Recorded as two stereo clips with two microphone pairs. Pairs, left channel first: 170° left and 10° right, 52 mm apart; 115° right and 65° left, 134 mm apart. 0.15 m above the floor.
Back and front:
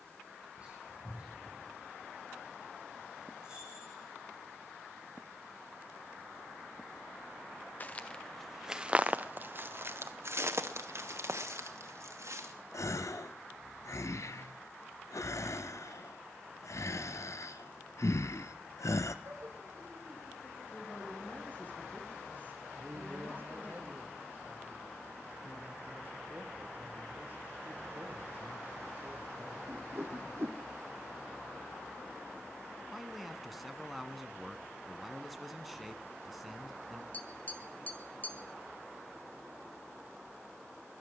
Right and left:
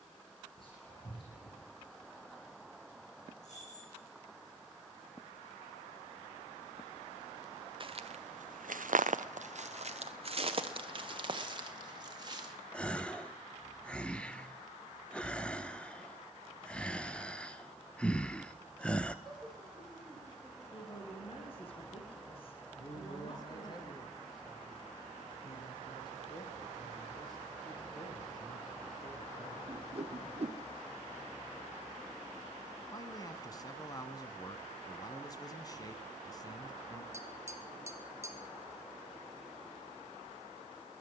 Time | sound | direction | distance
0.6 | whispering | 70° right | 3.5 m
3.4 | keys jangling | 85° right | 6 m
7.8 | footsteps | 120° left | 0.6 m
12.7 | a gasp | 165° left | 0.6 m
19.2 | laughter | 25° right | 5 m
20.7 | a man speaking | 140° right | 2.5 m
22.8 | a man speaking | 60° right | 2.5 m
29.7 | a whoosh | 25° left | 0.9 m
32.9 | a man speaking | 95° right | 1.1 m
37.1 | tapping | 130° left | 1.2 m